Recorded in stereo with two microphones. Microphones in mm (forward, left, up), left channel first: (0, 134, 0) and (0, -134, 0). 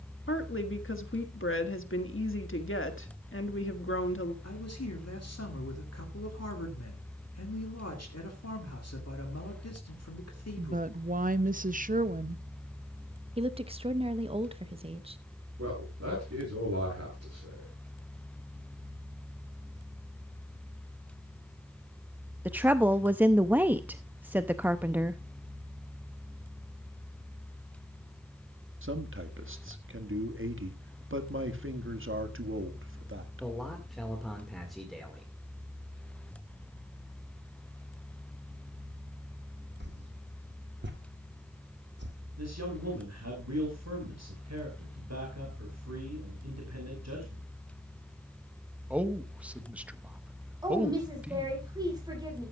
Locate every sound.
0.3 s a woman speaking: 50° left (ahead or behind), 1.5 m
4.4 s a man speaking: 70° left (ahead or behind), 2 m
10.6 s a woman speaking: 30° right (ahead or behind), 0.6 m
13.4 s a woman speaking: 20° right (ahead or behind), 0.8 m
15.6 s a man speaking: 60° right (ahead or behind), 8 m
22.4 s a woman speaking: 5° right (ahead or behind), 0.5 m
28.8 s a man speaking: 50° right (ahead or behind), 1.5 m
33.4 s a man speaking: centre (ahead or behind), 2.0 m
39.8 s a whoosh: 40° right (ahead or behind), 1.3 m
42.4 s a man speaking: 75° right (ahead or behind), 5.5 m
48.9 s a man speaking: 5° right (ahead or behind), 1.0 m
50.6 s a woman speaking: 15° right (ahead or behind), 7 m